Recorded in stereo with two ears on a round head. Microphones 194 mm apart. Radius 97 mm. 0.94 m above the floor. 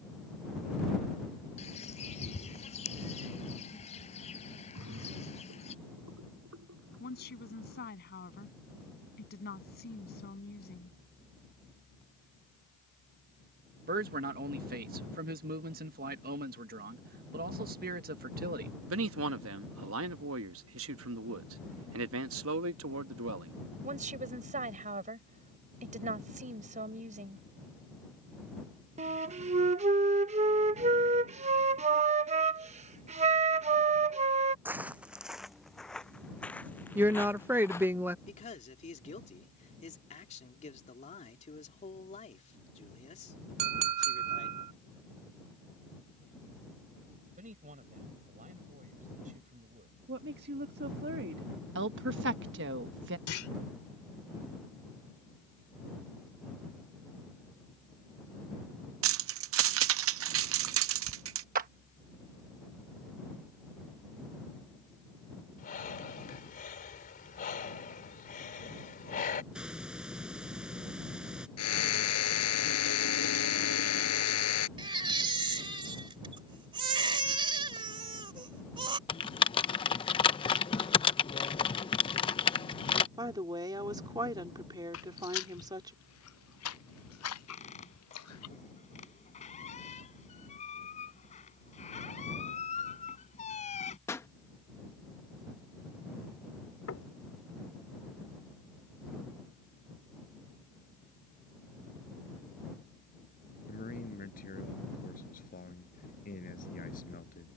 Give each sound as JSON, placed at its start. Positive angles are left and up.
{"t": 1.6, "sound": "a bird", "side_deg": 30}
{"t": 4.8, "sound": "a splash", "side_deg": -75}
{"t": 7.0, "sound": "a woman speaking", "side_deg": 50}
{"t": 13.9, "sound": "a man speaking", "side_deg": -45}
{"t": 18.9, "sound": "a man speaking", "side_deg": -70}
{"t": 23.8, "sound": "a woman speaking", "side_deg": -35}
{"t": 29.0, "sound": "a flute", "side_deg": -30}
{"t": 34.6, "sound": "footsteps", "side_deg": -10}
{"t": 37.0, "sound": "a woman speaking", "side_deg": -10}
{"t": 38.3, "sound": "a man speaking", "side_deg": 35}
{"t": 43.6, "sound": "a clink", "side_deg": -90}
{"t": 47.4, "sound": "a man speaking", "side_deg": -35}
{"t": 50.1, "sound": "a woman speaking", "side_deg": -50}
{"t": 51.8, "sound": "a woman speaking", "side_deg": -55}
{"t": 53.3, "sound": "a clunk", "side_deg": 75}
{"t": 59.0, "sound": "keys jangling", "side_deg": -65}
{"t": 61.5, "sound": "a clap", "side_deg": -40}
{"t": 65.6, "sound": "breathing", "side_deg": 40}
{"t": 69.5, "sound": "a hiss", "side_deg": -5}
{"t": 71.6, "sound": "a drill", "side_deg": 80}
{"t": 74.8, "sound": "a baby crying", "side_deg": -25}
{"t": 79.1, "sound": "typing on a keyboard", "side_deg": 25}
{"t": 83.2, "sound": "a woman speaking", "side_deg": -20}
{"t": 84.9, "sound": "footsteps", "side_deg": 70}
{"t": 87.5, "sound": "a squeak", "side_deg": 30}
{"t": 94.1, "sound": "a pop", "side_deg": 15}
{"t": 96.9, "sound": "knocking", "side_deg": 75}
{"t": 103.7, "sound": "a man speaking", "side_deg": 40}